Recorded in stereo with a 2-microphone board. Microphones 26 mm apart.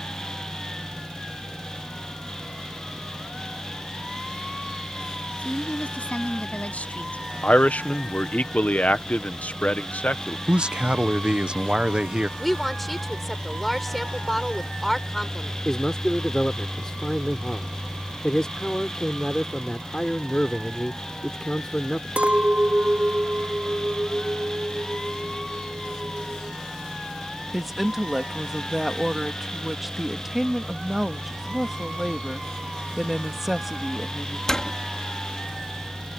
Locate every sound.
5.4 s a woman speaking: 65° left (ahead or behind)
7.4 s a man speaking: 75° left (ahead or behind)
10.5 s a man speaking: 40° right (ahead or behind)
12.4 s a woman speaking: 5° left (ahead or behind)
15.7 s a man speaking: 25° left (ahead or behind)
22.2 s a clink: 60° right (ahead or behind)
27.5 s a woman speaking: 5° right (ahead or behind)
34.5 s a door slam: 25° left (ahead or behind)